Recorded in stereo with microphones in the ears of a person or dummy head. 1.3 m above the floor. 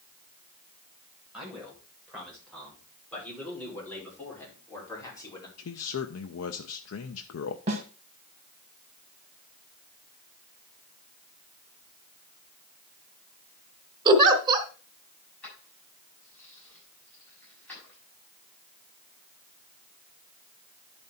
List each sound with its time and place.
1.3 s a man speaking: 5° right (ahead or behind), 7 m; by 5.5 s 20° left (ahead or behind), 4 m
5.6 s a man speaking: 75° left (ahead or behind), 0.7 m
7.7 s a snare drum: 40° right (ahead or behind), 1.7 m
14.1 s a giggle: 25° right (ahead or behind), 1.4 m
15.4 s keys jangling: 10° left (ahead or behind), 6.5 m